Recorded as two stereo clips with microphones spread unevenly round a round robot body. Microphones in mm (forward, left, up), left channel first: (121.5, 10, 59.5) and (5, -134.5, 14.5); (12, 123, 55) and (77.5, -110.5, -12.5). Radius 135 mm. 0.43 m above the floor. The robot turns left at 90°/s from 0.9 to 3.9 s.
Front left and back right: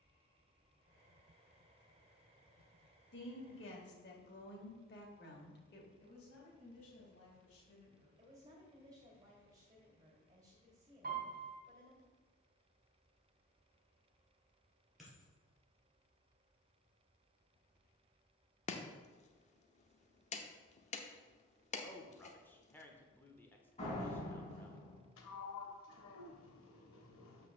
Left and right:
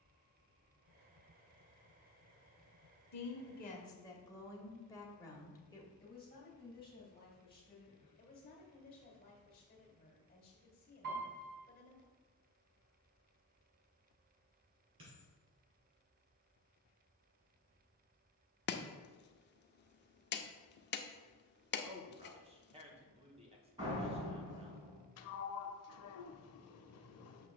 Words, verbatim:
Dean against that glowing background. It, it was not a condition of life which fitted her. It was not a condition of life which fitted her, and she could see it. But in a con- Oh, rubbish. Harrington blew the exclamation out of that.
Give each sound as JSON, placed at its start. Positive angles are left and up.
{"t": 3.1, "sound": "a woman speaking", "azimuth_deg": 90, "distance_m": 1.7}
{"t": 6.0, "sound": "a woman speaking", "azimuth_deg": 30, "distance_m": 3.0}
{"t": 8.2, "sound": "a woman speaking", "azimuth_deg": 170, "distance_m": 1.7}
{"t": 11.0, "sound": "a piano", "azimuth_deg": -95, "distance_m": 3.5}
{"t": 15.0, "sound": "a dropped coin", "azimuth_deg": -40, "distance_m": 3.5}
{"t": 18.7, "sound": "chopping", "azimuth_deg": 85, "distance_m": 0.7}
{"t": 21.8, "sound": "a man speaking", "azimuth_deg": -40, "distance_m": 1.3}
{"t": 23.8, "sound": "a door slam", "azimuth_deg": -5, "distance_m": 3.5}
{"t": 25.2, "sound": "a sliding door", "azimuth_deg": 75, "distance_m": 0.8}